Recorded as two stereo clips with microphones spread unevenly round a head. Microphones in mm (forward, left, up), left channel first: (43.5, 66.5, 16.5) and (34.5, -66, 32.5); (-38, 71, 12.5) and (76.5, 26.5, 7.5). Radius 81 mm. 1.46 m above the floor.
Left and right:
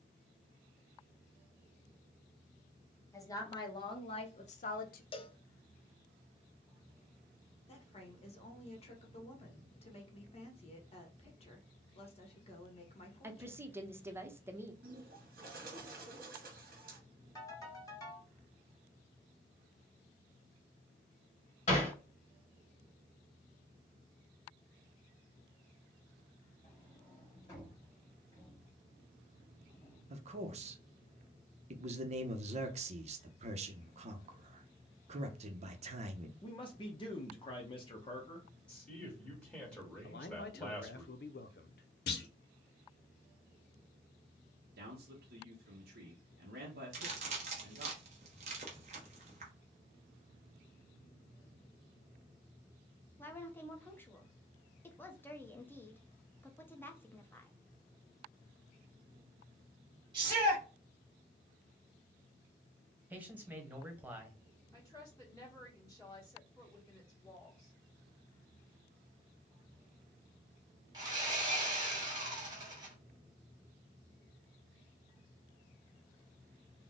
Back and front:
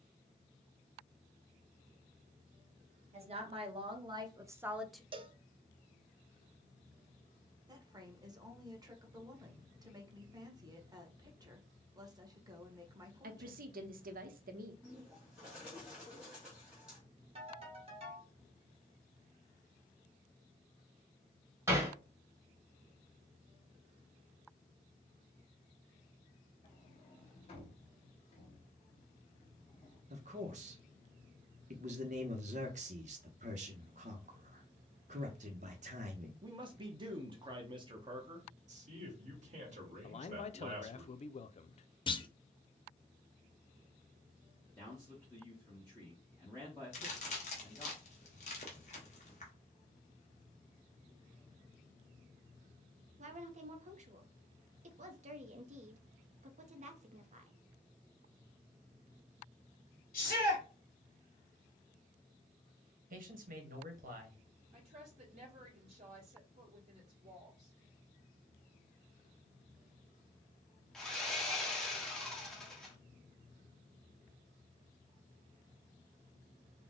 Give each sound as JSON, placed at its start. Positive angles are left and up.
{"t": 3.1, "sound": "a woman speaking", "azimuth_deg": 15, "distance_m": 1.5}
{"t": 5.1, "sound": "a cowbell", "azimuth_deg": 30, "distance_m": 0.5}
{"t": 7.7, "sound": "a woman speaking", "azimuth_deg": 40, "distance_m": 1.4}
{"t": 13.2, "sound": "a woman speaking", "azimuth_deg": -20, "distance_m": 0.9}
{"t": 14.8, "sound": "a bird", "azimuth_deg": -105, "distance_m": 1.4}
{"t": 17.4, "sound": "a ringtone", "azimuth_deg": 15, "distance_m": 2.0}
{"t": 21.7, "sound": "hammering", "azimuth_deg": 45, "distance_m": 2.0}
{"t": 26.6, "sound": "a sliding door", "azimuth_deg": 155, "distance_m": 1.2}
{"t": 30.1, "sound": "a man speaking", "azimuth_deg": -65, "distance_m": 0.7}
{"t": 36.4, "sound": "a man speaking", "azimuth_deg": 30, "distance_m": 0.9}
{"t": 38.7, "sound": "a man speaking", "azimuth_deg": 5, "distance_m": 1.7}
{"t": 40.0, "sound": "a man speaking", "azimuth_deg": 125, "distance_m": 0.5}
{"t": 42.1, "sound": "a clunk", "azimuth_deg": 105, "distance_m": 0.6}
{"t": 44.8, "sound": "a man speaking", "azimuth_deg": -125, "distance_m": 1.0}
{"t": 46.9, "sound": "a crack", "azimuth_deg": -145, "distance_m": 0.9}
{"t": 53.2, "sound": "a woman speaking", "azimuth_deg": 10, "distance_m": 1.0}
{"t": 60.1, "sound": "a shout", "azimuth_deg": -160, "distance_m": 1.6}
{"t": 63.1, "sound": "a man speaking", "azimuth_deg": -15, "distance_m": 1.4}
{"t": 64.7, "sound": "a woman speaking", "azimuth_deg": 15, "distance_m": 1.7}
{"t": 70.9, "sound": "sawing", "azimuth_deg": -125, "distance_m": 1.1}